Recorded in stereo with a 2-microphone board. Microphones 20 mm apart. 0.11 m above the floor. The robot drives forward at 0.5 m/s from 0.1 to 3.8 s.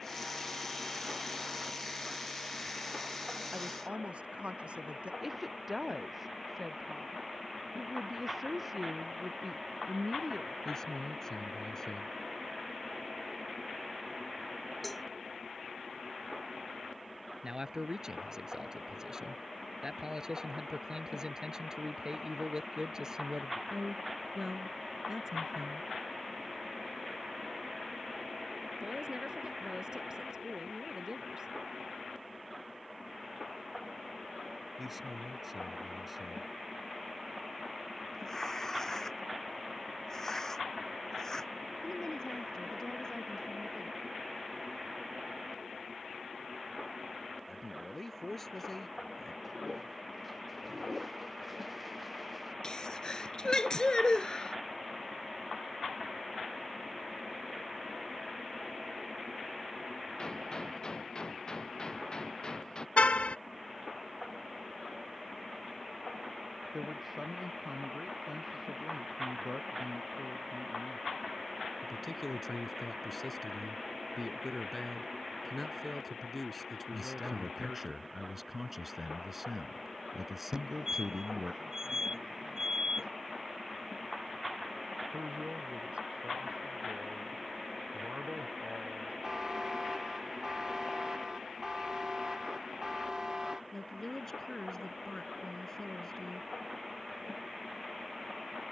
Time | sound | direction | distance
3.5 | a woman speaking | 70° right (ahead or behind) | ?
5.2 | a woman speaking | 10° right (ahead or behind) | ?
10.7 | a man speaking | 25° left (ahead or behind) | ?
14.8 | a cowbell | centre (ahead or behind) | ?
17.4 | a man speaking | 30° right (ahead or behind) | ?
23.7 | a woman speaking | 25° right (ahead or behind) | ?
28.8 | a woman speaking | 35° right (ahead or behind) | ?
34.8 | a man speaking | 5° right (ahead or behind) | ?
38.1 | tearing paper | 25° left (ahead or behind) | ?
41.8 | a woman speaking | 30° left (ahead or behind) | ?
47.5 | a man speaking | 10° left (ahead or behind) | ?
49.4 | a toilet flushing | centre (ahead or behind) | ?
52.6 | a sneeze | 35° left (ahead or behind) | ?
60.2 | a gunshot | 40° left (ahead or behind) | ?
63.0 | a car horn | 80° left | ?
66.7 | a man speaking | 5° right (ahead or behind) | ?
71.8 | a man speaking | 5° left (ahead or behind) | ?
76.9 | a man speaking | 10° right (ahead or behind) | ?
80.5 | a fire alarm | 30° right (ahead or behind) | ?
85.1 | a man speaking | 70° right (ahead or behind) | ?
89.2 | a buzzer | 30° right (ahead or behind) | ?
93.7 | a woman speaking | 20° left (ahead or behind) | ?